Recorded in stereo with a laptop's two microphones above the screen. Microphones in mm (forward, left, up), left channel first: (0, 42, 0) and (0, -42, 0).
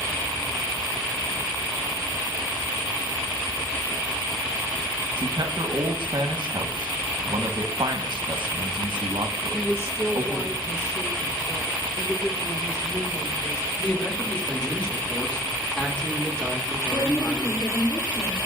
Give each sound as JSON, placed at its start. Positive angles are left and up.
{"t": 5.2, "sound": "a man speaking", "side_deg": -70, "distance_m": 1.3}
{"t": 9.5, "sound": "a woman speaking", "side_deg": 30, "distance_m": 1.2}
{"t": 13.8, "sound": "a man speaking", "side_deg": 15, "distance_m": 2.5}
{"t": 16.9, "sound": "a woman speaking", "side_deg": 40, "distance_m": 3.0}